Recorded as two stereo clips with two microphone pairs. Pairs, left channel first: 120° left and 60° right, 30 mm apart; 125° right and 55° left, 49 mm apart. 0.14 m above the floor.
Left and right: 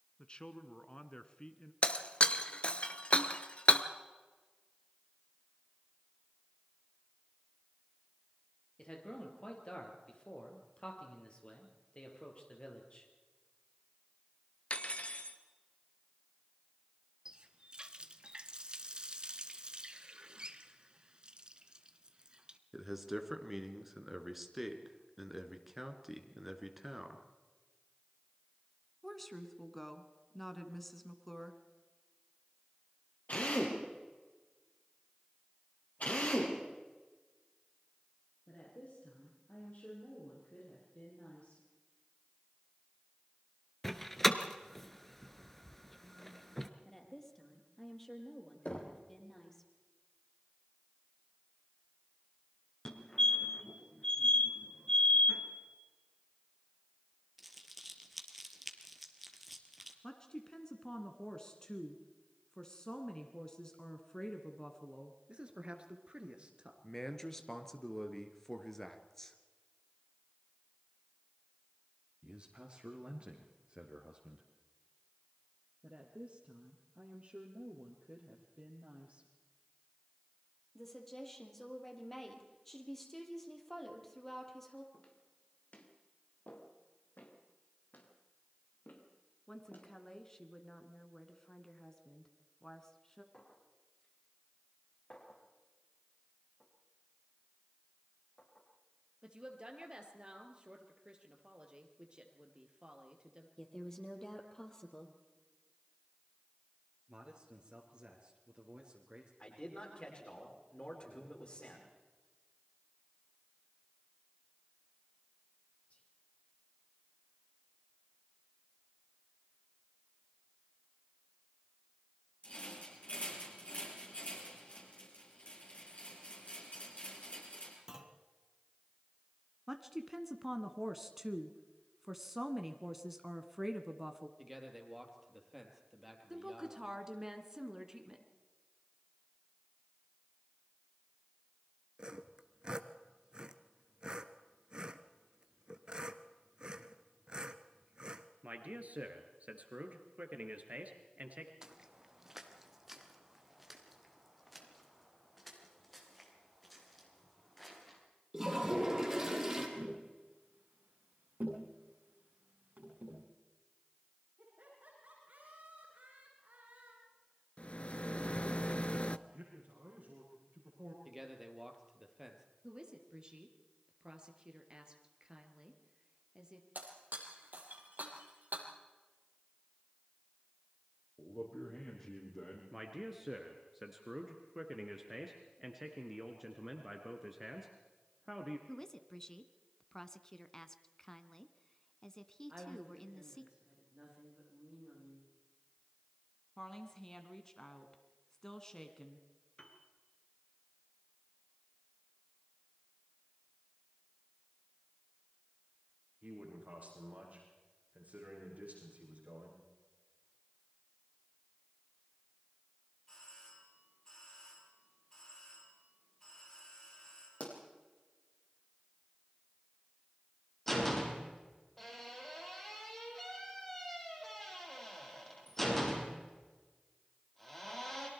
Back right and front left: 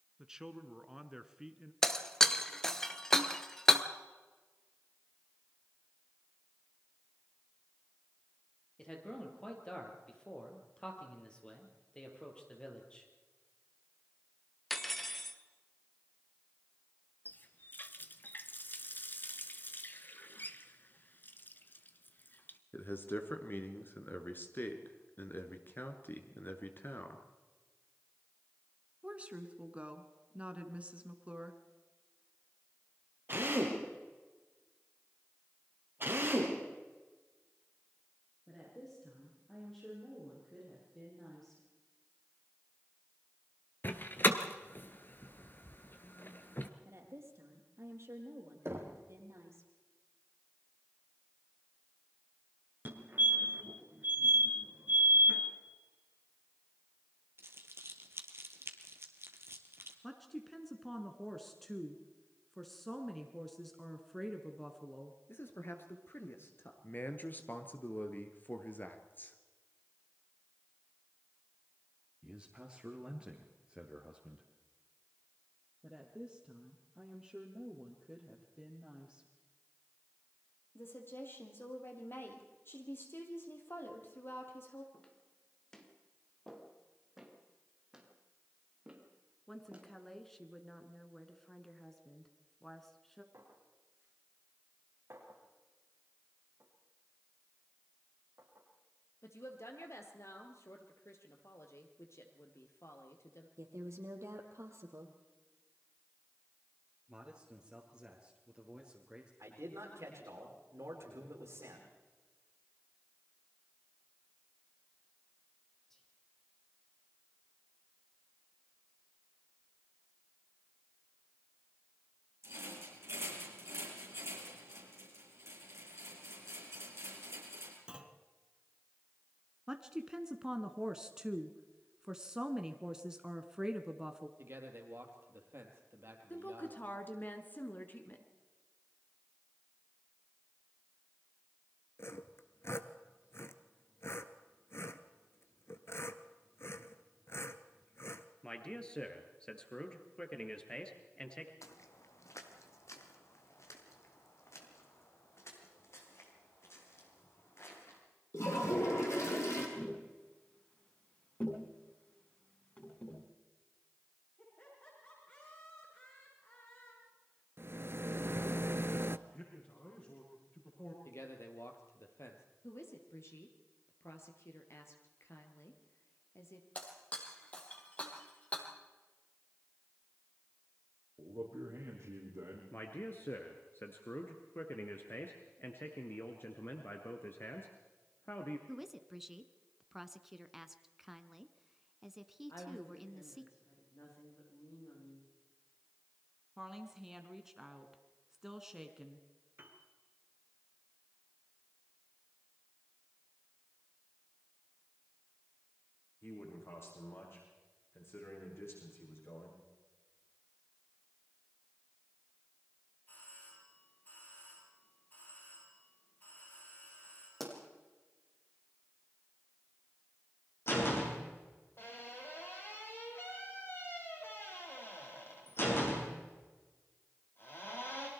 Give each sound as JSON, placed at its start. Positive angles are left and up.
{"t": 0.2, "sound": "a man speaking", "azimuth_deg": 125, "distance_m": 1.2}
{"t": 1.8, "sound": "breaking glass", "azimuth_deg": 155, "distance_m": 1.1}
{"t": 8.8, "sound": "a man speaking", "azimuth_deg": 165, "distance_m": 4.0}
{"t": 14.7, "sound": "cutlery clinking", "azimuth_deg": 150, "distance_m": 1.4}
{"t": 17.2, "sound": "a running tap", "azimuth_deg": -105, "distance_m": 1.0}
{"t": 22.7, "sound": "a man speaking", "azimuth_deg": -140, "distance_m": 2.0}
{"t": 29.0, "sound": "a woman speaking", "azimuth_deg": 40, "distance_m": 1.7}
{"t": 33.3, "sound": "a drill", "azimuth_deg": 95, "distance_m": 5.5}
{"t": 38.5, "sound": "a woman speaking", "azimuth_deg": 150, "distance_m": 6.5}
{"t": 43.8, "sound": "a door slam", "azimuth_deg": -165, "distance_m": 1.4}
{"t": 46.9, "sound": "a woman speaking", "azimuth_deg": 45, "distance_m": 4.5}
{"t": 48.6, "sound": "knocking", "azimuth_deg": 85, "distance_m": 4.0}
{"t": 52.9, "sound": "a fire alarm", "azimuth_deg": 70, "distance_m": 3.0}
{"t": 57.4, "sound": "crumpling", "azimuth_deg": 25, "distance_m": 2.0}
{"t": 60.0, "sound": "a woman speaking", "azimuth_deg": 150, "distance_m": 1.6}
{"t": 65.3, "sound": "a man speaking", "azimuth_deg": -105, "distance_m": 2.5}
{"t": 66.8, "sound": "a man speaking", "azimuth_deg": -170, "distance_m": 1.9}
{"t": 72.2, "sound": "a man speaking", "azimuth_deg": -15, "distance_m": 2.0}
{"t": 75.8, "sound": "a woman speaking", "azimuth_deg": -25, "distance_m": 3.0}
{"t": 80.8, "sound": "a woman speaking", "azimuth_deg": -165, "distance_m": 3.5}
{"t": 84.9, "sound": "footsteps", "azimuth_deg": 165, "distance_m": 3.5}
{"t": 89.5, "sound": "a woman speaking", "azimuth_deg": 160, "distance_m": 1.8}
{"t": 93.3, "sound": "a clink", "azimuth_deg": 75, "distance_m": 5.5}
{"t": 99.2, "sound": "a woman speaking", "azimuth_deg": -115, "distance_m": 3.0}
{"t": 103.6, "sound": "a woman speaking", "azimuth_deg": 50, "distance_m": 3.5}
{"t": 107.1, "sound": "a man speaking", "azimuth_deg": -15, "distance_m": 2.5}
{"t": 109.4, "sound": "a man speaking", "azimuth_deg": 70, "distance_m": 9.0}
{"t": 115.9, "sound": "whispering", "azimuth_deg": 155, "distance_m": 5.0}
{"t": 122.4, "sound": "a rattle", "azimuth_deg": 80, "distance_m": 5.5}
{"t": 127.9, "sound": "a clunk", "azimuth_deg": -5, "distance_m": 1.4}
{"t": 129.7, "sound": "a woman speaking", "azimuth_deg": 10, "distance_m": 1.1}
{"t": 134.4, "sound": "a man speaking", "azimuth_deg": 25, "distance_m": 3.5}
{"t": 136.3, "sound": "a woman speaking", "azimuth_deg": -120, "distance_m": 2.0}
{"t": 142.0, "sound": "sawing", "azimuth_deg": -115, "distance_m": 1.0}
{"t": 148.4, "sound": "a man speaking", "azimuth_deg": -55, "distance_m": 2.0}
{"t": 151.6, "sound": "footsteps", "azimuth_deg": -130, "distance_m": 2.5}
{"t": 158.3, "sound": "a toilet flushing", "azimuth_deg": -135, "distance_m": 4.0}
{"t": 159.8, "sound": "tapping", "azimuth_deg": -65, "distance_m": 7.5}
{"t": 164.4, "sound": "laughter", "azimuth_deg": -85, "distance_m": 8.5}
{"t": 167.6, "sound": "a rattle", "azimuth_deg": 85, "distance_m": 0.6}
{"t": 169.3, "sound": "a man speaking", "azimuth_deg": -80, "distance_m": 7.5}
{"t": 171.1, "sound": "a man speaking", "azimuth_deg": -140, "distance_m": 3.0}
{"t": 172.6, "sound": "a woman speaking", "azimuth_deg": -120, "distance_m": 2.5}
{"t": 176.8, "sound": "breaking glass", "azimuth_deg": -65, "distance_m": 3.0}
{"t": 181.2, "sound": "a man speaking", "azimuth_deg": 65, "distance_m": 5.0}
{"t": 182.7, "sound": "a man speaking", "azimuth_deg": -140, "distance_m": 1.6}
{"t": 188.7, "sound": "a woman speaking", "azimuth_deg": 125, "distance_m": 1.0}
{"t": 192.5, "sound": "a woman speaking", "azimuth_deg": -130, "distance_m": 9.0}
{"t": 196.6, "sound": "a woman speaking", "azimuth_deg": 120, "distance_m": 1.4}
{"t": 199.6, "sound": "a piano", "azimuth_deg": 70, "distance_m": 2.5}
{"t": 206.2, "sound": "a man speaking", "azimuth_deg": -90, "distance_m": 7.5}
{"t": 213.1, "sound": "a doorbell", "azimuth_deg": 180, "distance_m": 7.0}
{"t": 217.4, "sound": "a pop", "azimuth_deg": 150, "distance_m": 6.0}
{"t": 220.7, "sound": "a door slam", "azimuth_deg": -165, "distance_m": 5.0}